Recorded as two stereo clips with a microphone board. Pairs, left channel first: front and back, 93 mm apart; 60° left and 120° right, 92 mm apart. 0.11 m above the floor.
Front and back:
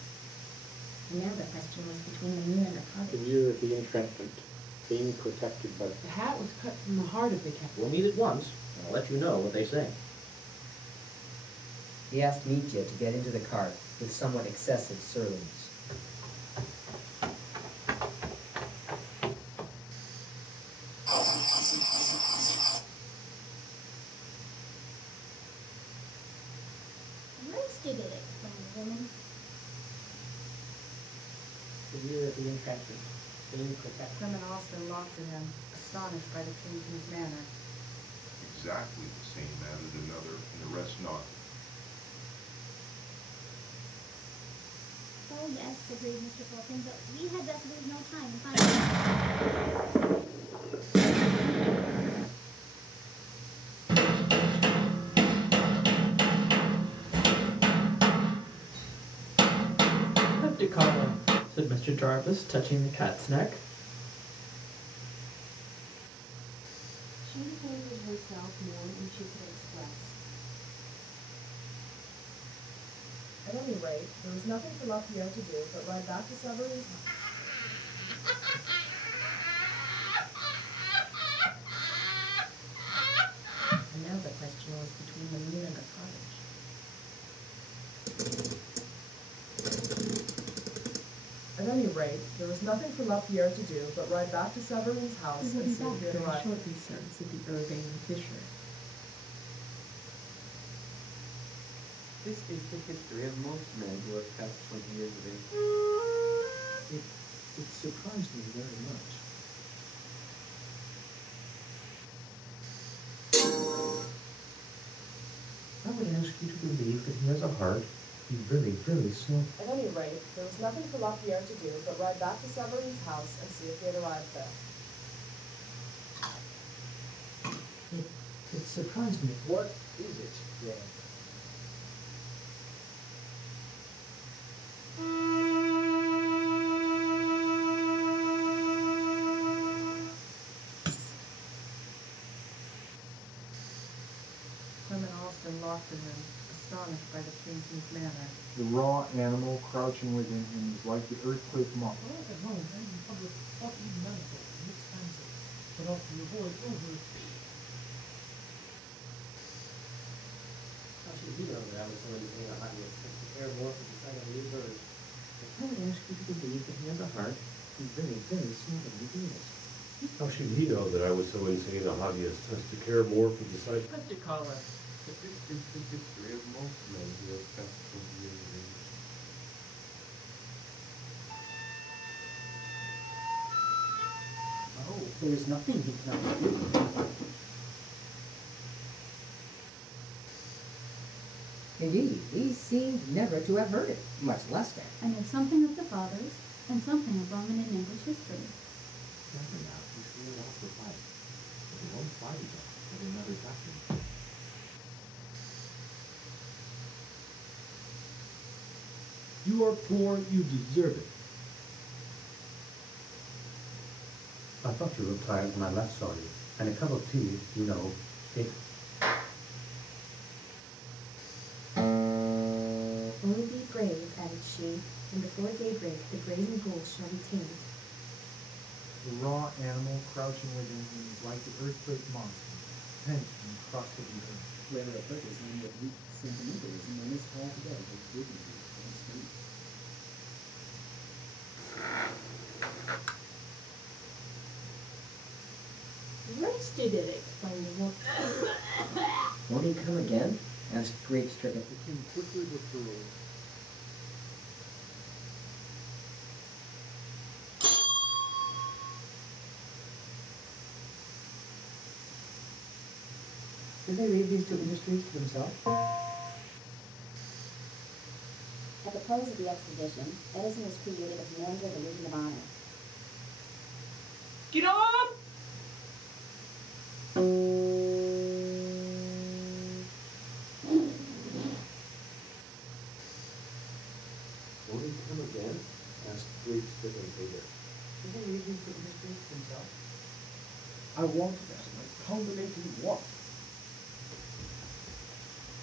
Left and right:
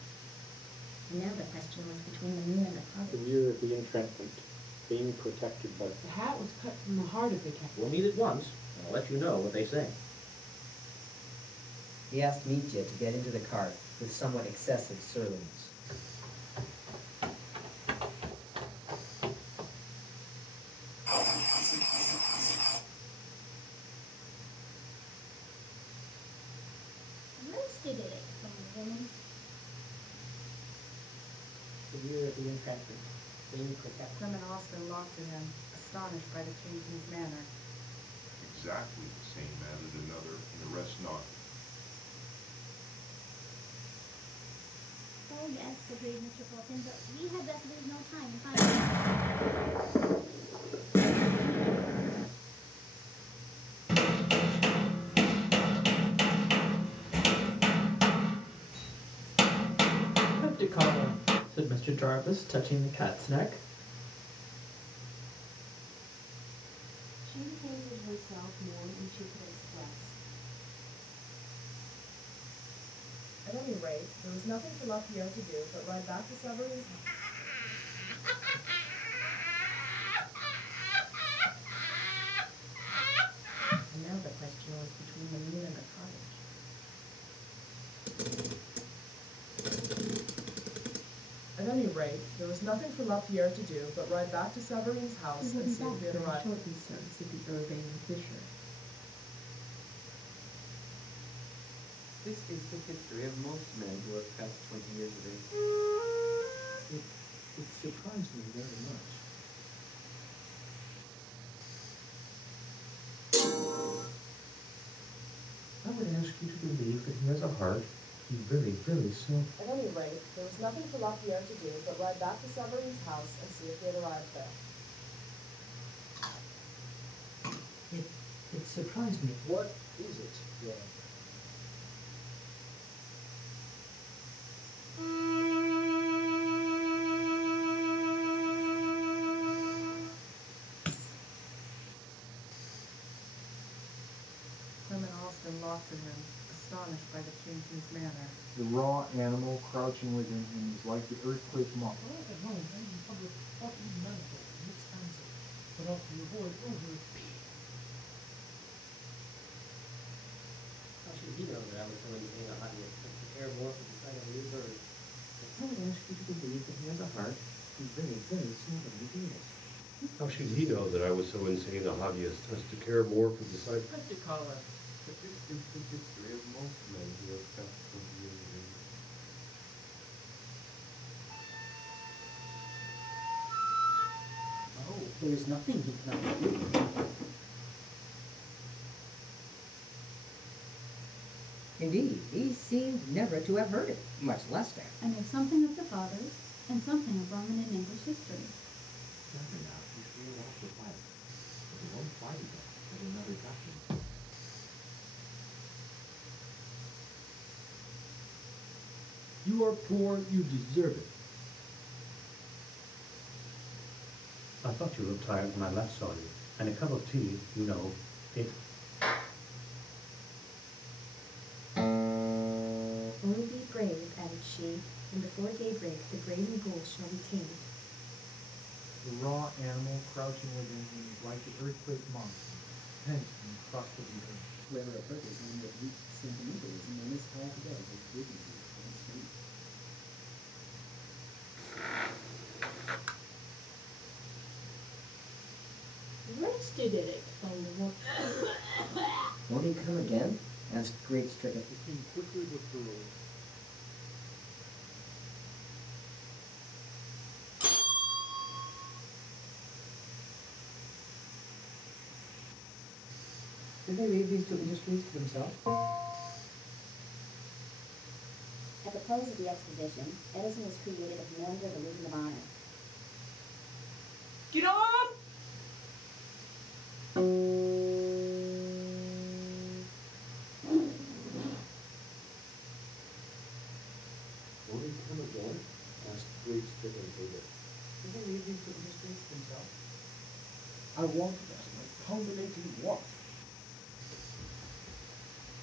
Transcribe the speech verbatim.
Now the question was between me and the puppy. You are the infant, being protected by... The hat was cut from the heart of the cat. We'll meet at once, and I'll let you know what they say. He asked Mitya to get into the cart with somewhat excessive surliness. Roasted it, exclaimed the woman. The year of the infected, being protected. Clement also looked at him, astonished by the change in his manner. Exactly the same, added another, and the rest nodded. Oh yes, agreed Mister Fulton, but we had best lose no time in finding out. To Colin, said Mister Jarvis, touching the cat's neck. She hated herself more than she could express. At any rate, there was nothing for Lapierre to do but ride back to Savarine's house. And now the question was between the moon and the cottage. At any rate, there was nothing for Lapierre to do but ride back to Savarine's house and see if he had arrived. Shortly, son, said the urbane Fisher. This is the history of most men who have passed twenty years of age. It, it surprised me very much. I would ask you to believe that he has a heart. He very, very slow. At any rate, there was nothing for Lapierre to do but ride back to Savarine's house and see if he had arrived there. It, it surprised me. What is it, then? Clement Austin looked at him, astonished by the change in his manner. The raw animal crouching within him was like the earthquake moth. Both at home and in public ought to be manifold and expansive, but ought to avoid over-being. How should he know that I was so in pain a audience as to care more for the sight of a new bird? I would ask you to believe that he has a heart. He very, very seldom reveals. How should he know that I was so insane a hobbyist as to care more for the sight? Mister Collins, this is the history of most men who have passed twenty years of age. Oh, there is nothing he cannot do. Indeed, he seemed never to have heard it, much less that. I know something of the fathers, and something of Roman and English history. Remember now, he swears off the fight. If it won't fight again, get another ducking. You are poor, you deserve it. I thought you looked tired when I last saw you, and a cup of tea, you know, it... Only be brave, added she, and before daybreak the brazen bulls shall be tamed. The raw animal crouching within him is like the earthquake monster, pent in the crust of the earth. Whoever approaches him with weak sentimentalism will miss altogether his dignity and strength. Roasted it, exclaimed the woman. Won't he come again? Asked grief-stricken. It came quickly but thoroughly. Did they leave these two industries to themselves? At the close of the exposition, Edison was created a Commander of the Legion of Honor. Get off! Won't he come again? Asked grief-stricken Ada. Did they leave these two industries to themselves? I wanted at my culminating want.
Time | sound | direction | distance
1.1 | a woman speaking | 10° right | 1.3 m
3.1 | a man speaking | 120° right | 2.5 m
6.0 | a woman speaking | 125° right | 2 m
7.8 | a man speaking | 5° left | 1.3 m
12.1 | a man speaking | 55° right | 2 m
15.9 | running footsteps | 160° right | 1.6 m
21.1 | writing | 5° right | 0.7 m
27.4 | a woman speaking | 140° right | 1.7 m
31.9 | a man speaking | 140° right | 1.7 m
34.1 | a woman speaking | 135° left | 1.3 m
38.4 | a man speaking | 60° right | 1.9 m
45.3 | a woman speaking | 65° right | 1.4 m
48.5 | an explosion | 100° left | 0.6 m
53.9 | hammering | 155° left | 1.0 m
60.4 | a woman speaking | 40° left | 1.5 m
67.2 | a woman speaking | 145° right | 3 m
73.5 | a woman speaking | straight ahead | 1.6 m
77.1 | laughter | 5° right | 1.6 m
83.9 | a woman speaking | 95° right | 1.1 m
88.1 | a camera shutter | straight behind | 0.5 m
91.6 | a woman speaking | 35° right | 1.1 m
95.4 | a woman speaking | 95° right | 1.2 m
102.2 | a man speaking | 170° left | 1.8 m
105.5 | a flute | 10° left | 1.4 m
106.9 | a man speaking | 90° left | 1.3 m
113.3 | a chime | 80° right | 1.4 m
115.8 | a man speaking | 25° left | 1.7 m
119.6 | a woman speaking | 100° right | 2.5 m
126.2 | chewing | 30° left | 1.6 m
127.9 | a man speaking | 15° right | 2 m
129.4 | a man speaking | 100° right | 2 m
135.0 | a violin | 155° right | 1.3 m
140.8 | a dropped coin | 135° left | 0.9 m
144.8 | a woman speaking | 155° left | 1.1 m
148.6 | a man speaking | 105° right | 2.0 m
152.0 | a man speaking | 160° right | 1.9 m
157.2 | whispering | 40° right | 2.0 m
161.1 | a man speaking | 175° right | 1.8 m
165.6 | a man speaking | 70° left | 1.4 m
170.2 | a man speaking | 160° left | 1.3 m
173.9 | a woman speaking | 110° right | 1.1 m
175.2 | a man speaking | 70° left | 1.8 m
181.3 | a flute | 95° right | 2.5 m
184.8 | a man speaking | 150° right | 1.4 m
186.1 | a rattle | 35° right | 1.2 m
191.8 | a man speaking | 160° left | 1.6 m
195.0 | a woman speaking | 135° left | 1.1 m
199.3 | a man speaking | 170° right | 2.5 m
203.9 | a thud | 120° right | 1.8 m
209.4 | a man speaking | 60° right | 1.2 m
214.6 | a man speaking | 15° right | 1.8 m
219.0 | a clap | 130° left | 1.3 m
221.8 | a guitar | 165° left | 1.7 m
223.2 | a woman speaking | straight ahead | 1.4 m
229.0 | a man speaking | 35° left | 1.2 m
234.7 | a man speaking | 150° right | 1.1 m
241.6 | a crack | 25° right | 0.7 m
243.1 | tapping | 60° right | 0.5 m
246.3 | a woman speaking | 130° right | 1.9 m
248.0 | a cough | 115° right | 2.5 m
249.5 | a man speaking | 115° right | 1.6 m
251.7 | a man speaking | 70° right | 1.6 m
257.6 | a bell | 170° left | 0.9 m
263.9 | a man speaking | 150° right | 1.7 m
265.7 | a bell | 130° right | 1.7 m
268.8 | a woman speaking | 10° right | 2 m
274.5 | a shout | 155° right | 2.5 m
277.1 | a guitar | 155° right | 2 m
280.6 | a whoosh | 170° left | 0.8 m
284.7 | a man speaking | 125° right | 2.5 m
288.0 | a man speaking | 150° right | 1.8 m
290.9 | a man speaking | 115° right | 1.4 m
293.9 | running footsteps | 130° right | 1.2 m